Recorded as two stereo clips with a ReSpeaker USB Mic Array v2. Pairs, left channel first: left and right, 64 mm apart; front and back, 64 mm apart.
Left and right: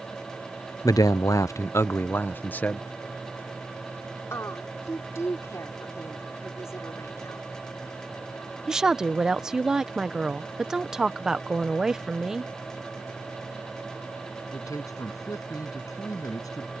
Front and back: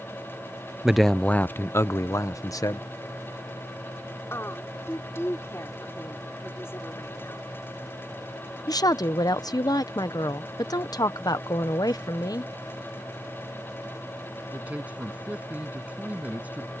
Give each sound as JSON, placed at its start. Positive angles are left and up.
{"t": 0.8, "sound": "a man speaking", "azimuth_deg": 100}
{"t": 4.3, "sound": "a woman speaking", "azimuth_deg": 50}
{"t": 8.7, "sound": "a woman speaking", "azimuth_deg": -10}
{"t": 14.5, "sound": "a man speaking", "azimuth_deg": 110}